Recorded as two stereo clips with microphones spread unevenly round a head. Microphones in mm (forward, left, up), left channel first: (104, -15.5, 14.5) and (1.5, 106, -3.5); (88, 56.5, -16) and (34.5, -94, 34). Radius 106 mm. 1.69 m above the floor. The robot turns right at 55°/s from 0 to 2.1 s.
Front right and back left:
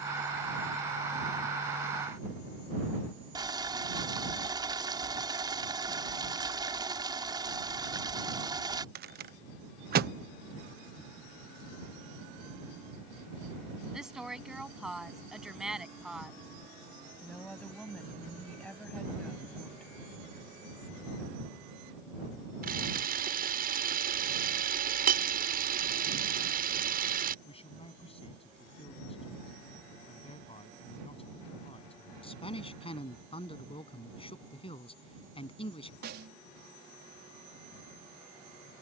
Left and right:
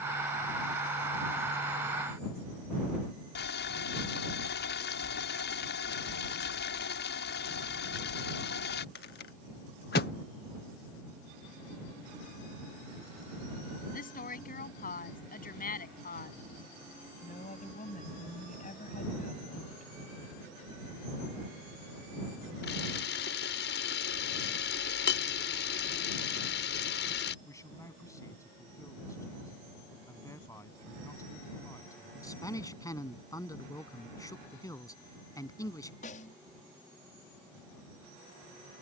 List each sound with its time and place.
3.4 s boiling: 65° left
8.9 s a rattle: 115° left
13.9 s a woman speaking: 45° left
17.2 s a woman speaking: 30° left
22.6 s a camera shutter: 110° left
27.4 s a man speaking: straight ahead
32.2 s a man speaking: straight ahead
36.0 s a snare drum: 125° left